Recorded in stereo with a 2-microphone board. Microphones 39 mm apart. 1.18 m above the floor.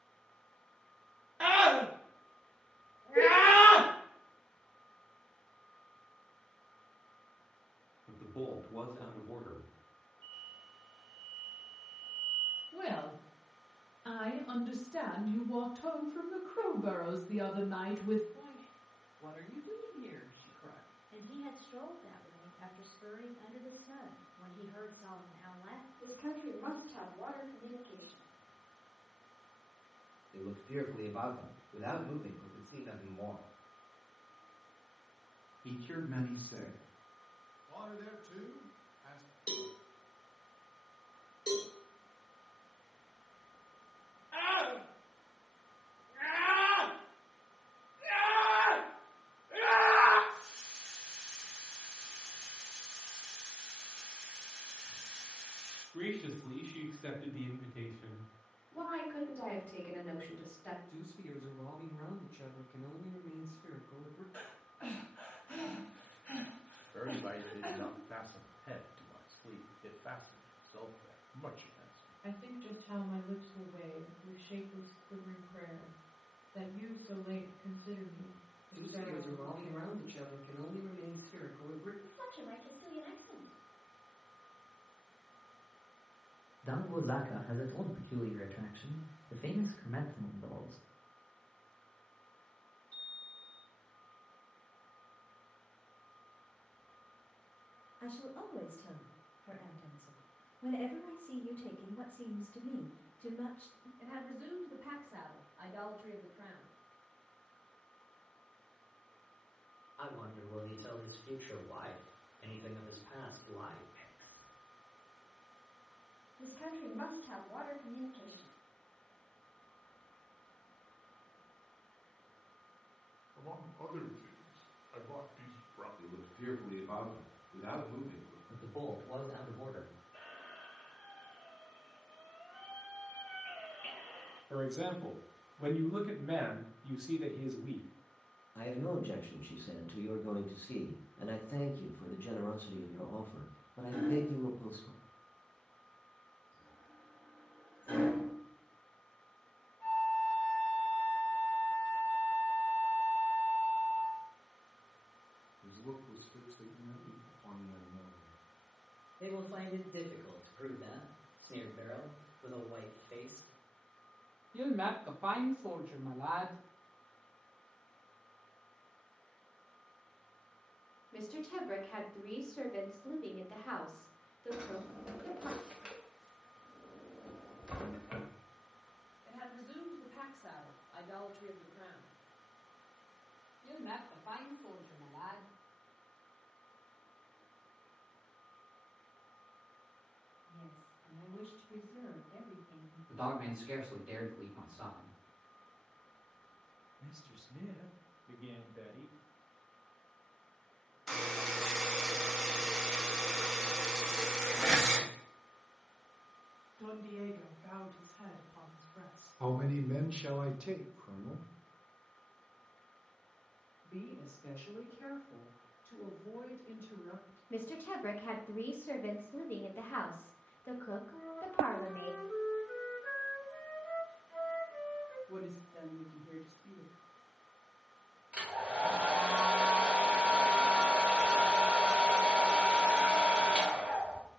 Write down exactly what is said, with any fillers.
But the bolt was out of order. Well, I understand you walked home from the Crowburrows the other night with... Why, what are you doing here? She cried. And he had strolled that way after scurrying under the sun when he heard Solomon Owl laugh. This country must have water communication. They looked fearfully about them. Without moving, we could see nothing more. He heard many say, "Water there too?" Asked. Graciously, she accepted the invitation. Why couldn't I have taken a notion to step? Two spheres revolving around each other can only remain spherical if we're... Very likely did not fasten a pen to my sleeve. It fastened itself there, much faster. I think just how my lips will wave with shapeless, quivering prayer, that you so late consider me. Two spheres revolving around each other can only remain spherical if we're... Such a right Sicilian accent. Dalwood lacquer has its own peculiar attraction, the famous chrysanthemum dolls. I shall always tell you, her aunt answered, whenever I see you taking what seems to me too much... It had resumed the pack saddle, idolatry of the crown. I wonder, will he tell his future wife anything of his past life? This country must have water communication. Among other things, I bought these properly. They looked fearfully about them, without moving. But the bolt was out of order. For example, when you look at man, you see that he is weak. I have no objection, she said, to your going to sea, and I thank you for the generosity of your offer, but I beg you will postpone. They will find it difficult to prove that, sneered Beryl, with a white face. You'll make a fine soldier, my lad. Mister Tebrick had three servants living at the house. The cook, the pump. It had resumed the pack saddle, idolatry of the crown. You'll make a fine soldier, my lad. Yes, and I wish to preserve everything. The dogman scarcely dared leap on side. Mister Smith, began Betty. Don Diego bowed his head upon his breast. How many men shall I take, Colonel? Be especially careful to avoid interrupt. Mister Tebrick had three servants living at the house. The cook, the parlor maid. What is it then we can hear disputed?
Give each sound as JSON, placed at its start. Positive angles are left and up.
{"t": 1.4, "sound": "a scream", "side_deg": -30, "distance_m": 1.2}
{"t": 3.1, "sound": "a cowbell", "side_deg": 45, "distance_m": 1.7}
{"t": 8.1, "sound": "a man speaking", "side_deg": 40, "distance_m": 0.7}
{"t": 10.2, "sound": "an explosion", "side_deg": 45, "distance_m": 0.9}
{"t": 12.7, "sound": "a woman speaking", "side_deg": 15, "distance_m": 0.5}
{"t": 18.3, "sound": "a woman speaking", "side_deg": 65, "distance_m": 0.9}
{"t": 21.1, "sound": "a woman speaking", "side_deg": 35, "distance_m": 0.8}
{"t": 26.0, "sound": "a woman speaking", "side_deg": -60, "distance_m": 1.3}
{"t": 30.3, "sound": "a man speaking", "side_deg": -15, "distance_m": 1.0}
{"t": 35.6, "sound": "a man speaking", "side_deg": 40, "distance_m": 0.9}
{"t": 37.7, "sound": "a man speaking", "side_deg": 0, "distance_m": 0.7}
{"t": 39.5, "sound": "a cowbell", "side_deg": 30, "distance_m": 0.6}
{"t": 41.5, "sound": "a cowbell", "side_deg": -25, "distance_m": 1.2}
{"t": 44.3, "sound": "a scream", "side_deg": 45, "distance_m": 1.5}
{"t": 50.3, "sound": "a hiss", "side_deg": -5, "distance_m": 0.9}
{"t": 55.9, "sound": "a man speaking", "side_deg": 25, "distance_m": 0.8}
{"t": 58.7, "sound": "a woman speaking", "side_deg": 45, "distance_m": 1.7}
{"t": 60.9, "sound": "a man speaking", "side_deg": 70, "distance_m": 0.5}
{"t": 64.3, "sound": "breathing", "side_deg": 45, "distance_m": 1.8}
{"t": 66.9, "sound": "a man speaking", "side_deg": 30, "distance_m": 0.5}
{"t": 72.2, "sound": "a woman speaking", "side_deg": -70, "distance_m": 1.1}
{"t": 78.7, "sound": "a man speaking", "side_deg": 55, "distance_m": 1.5}
{"t": 82.0, "sound": "a woman speaking", "side_deg": 50, "distance_m": 1.3}
{"t": 86.6, "sound": "a man speaking", "side_deg": 40, "distance_m": 0.7}
{"t": 92.9, "sound": "a chime", "side_deg": 35, "distance_m": 1.4}
{"t": 98.0, "sound": "a woman speaking", "side_deg": 45, "distance_m": 0.8}
{"t": 104.0, "sound": "a woman speaking", "side_deg": -75, "distance_m": 1.0}
{"t": 110.0, "sound": "a man speaking", "side_deg": 60, "distance_m": 1.2}
{"t": 113.9, "sound": "whispering", "side_deg": 50, "distance_m": 0.9}
{"t": 116.4, "sound": "a woman speaking", "side_deg": 50, "distance_m": 1.7}
{"t": 123.4, "sound": "a man speaking", "side_deg": 25, "distance_m": 0.7}
{"t": 126.0, "sound": "a man speaking", "side_deg": 65, "distance_m": 1.3}
{"t": 128.5, "sound": "a man speaking", "side_deg": 60, "distance_m": 1.3}
{"t": 130.1, "sound": "a squeak", "side_deg": 45, "distance_m": 1.7}
{"t": 134.5, "sound": "a man speaking", "side_deg": -10, "distance_m": 0.7}
{"t": 138.6, "sound": "a man speaking", "side_deg": 65, "distance_m": 0.5}
{"t": 143.9, "sound": "hammering", "side_deg": 55, "distance_m": 1.5}
{"t": 149.8, "sound": "a flute", "side_deg": 40, "distance_m": 1.1}
{"t": 155.6, "sound": "a man speaking", "side_deg": 65, "distance_m": 0.6}
{"t": 159.2, "sound": "a man speaking", "side_deg": -60, "distance_m": 1.0}
{"t": 164.5, "sound": "a woman speaking", "side_deg": -40, "distance_m": 0.7}
{"t": 171.1, "sound": "a woman speaking", "side_deg": 15, "distance_m": 0.8}
{"t": 174.5, "sound": "a drawer", "side_deg": -25, "distance_m": 0.6}
{"t": 179.2, "sound": "a woman speaking", "side_deg": 5, "distance_m": 1.0}
{"t": 183.6, "sound": "a woman speaking", "side_deg": 55, "distance_m": 1.5}
{"t": 190.5, "sound": "a woman speaking", "side_deg": 50, "distance_m": 1.5}
{"t": 193.1, "sound": "a man speaking", "side_deg": -20, "distance_m": 1.5}
{"t": 197.0, "sound": "a man speaking", "side_deg": -15, "distance_m": 0.6}
{"t": 201.1, "sound": "a buzzer", "side_deg": 10, "distance_m": 0.8}
{"t": 206.8, "sound": "a woman speaking", "side_deg": -75, "distance_m": 0.9}
{"t": 209.4, "sound": "a man speaking", "side_deg": -20, "distance_m": 0.6}
{"t": 213.8, "sound": "a woman speaking", "side_deg": 75, "distance_m": 1.0}
{"t": 217.5, "sound": "a woman speaking", "side_deg": 65, "distance_m": 0.6}
{"t": 221.1, "sound": "a flute", "side_deg": 40, "distance_m": 1.6}
{"t": 225.3, "sound": "a woman speaking", "side_deg": 10, "distance_m": 0.5}
{"t": 228.3, "sound": "a hair dryer", "side_deg": -35, "distance_m": 1.4}